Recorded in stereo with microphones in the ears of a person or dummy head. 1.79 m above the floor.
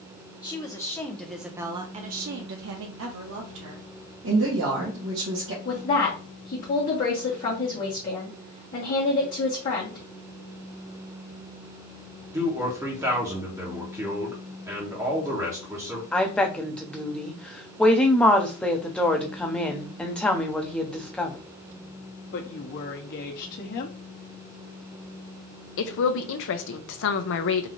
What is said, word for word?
She was ashamed of Isabella and ashamed of having ever loved her. In the yard, which was kept... With that, he pulled the bracelet from his waistband and handed it to his friend. Two or three thousand of them were killed, and all the rest were sur- I beckoned to Gloody, waiting modestly at the door to come in and tell me what he had discovered. But you were engaged to him? It will be interesting to some of my readers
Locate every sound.
0.4 s a woman speaking: 25° left (ahead or behind), 1.2 m; by 3.9 s 75° right (ahead or behind), 1.3 m
4.2 s a woman speaking: 65° right (ahead or behind), 1.4 m
5.7 s a woman speaking: 45° left (ahead or behind), 1.2 m
12.3 s a man speaking: 10° right (ahead or behind), 1.1 m
16.1 s a woman speaking: centre (ahead or behind), 0.5 m
22.3 s a woman speaking: 55° left (ahead or behind), 1.0 m
25.8 s a woman speaking: 75° left (ahead or behind), 0.7 m